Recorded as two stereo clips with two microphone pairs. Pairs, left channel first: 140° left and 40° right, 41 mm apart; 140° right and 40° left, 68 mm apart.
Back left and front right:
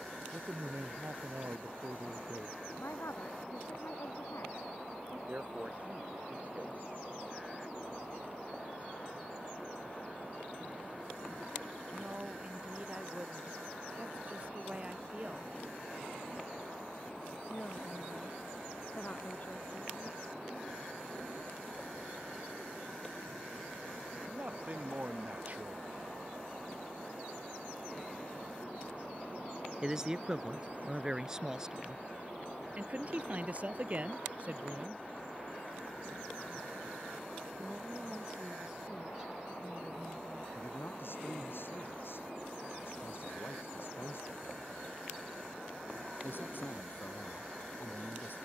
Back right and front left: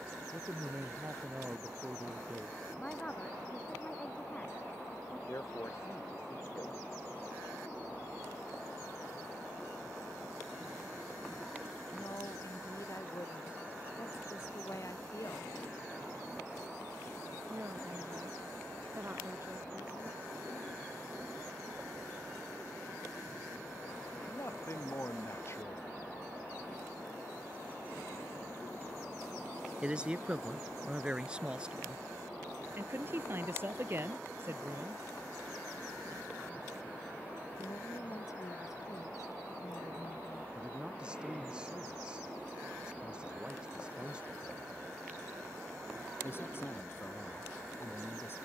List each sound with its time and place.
0.3 s a man speaking: 20° right
2.8 s a woman speaking: 150° left
5.3 s a man speaking: 90° right
11.9 s a woman speaking: 95° right
17.5 s a woman speaking: 95° left
24.3 s a man speaking: 90° right
29.8 s a man speaking: 5° right
32.8 s a man speaking: straight ahead
37.6 s a woman speaking: 110° right
40.5 s a man speaking: 120° left
46.2 s a man speaking: 170° left